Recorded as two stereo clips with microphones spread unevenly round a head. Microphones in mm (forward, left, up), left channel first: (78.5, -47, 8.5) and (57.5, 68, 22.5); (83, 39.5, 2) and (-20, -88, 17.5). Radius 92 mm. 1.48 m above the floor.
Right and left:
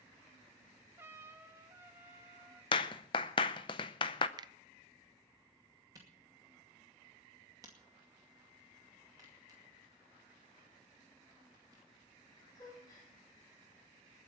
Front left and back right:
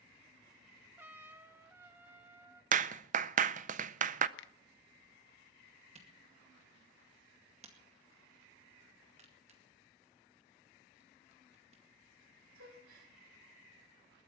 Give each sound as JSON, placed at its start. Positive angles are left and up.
{"t": 1.0, "sound": "a trumpet", "azimuth_deg": 160, "distance_m": 1.0}
{"t": 2.7, "sound": "a clap", "azimuth_deg": -135, "distance_m": 0.5}
{"t": 4.4, "sound": "a finger snap", "azimuth_deg": 55, "distance_m": 0.7}
{"t": 6.0, "sound": "a camera shutter", "azimuth_deg": 175, "distance_m": 2.0}
{"t": 12.6, "sound": "a gasp", "azimuth_deg": -150, "distance_m": 5.5}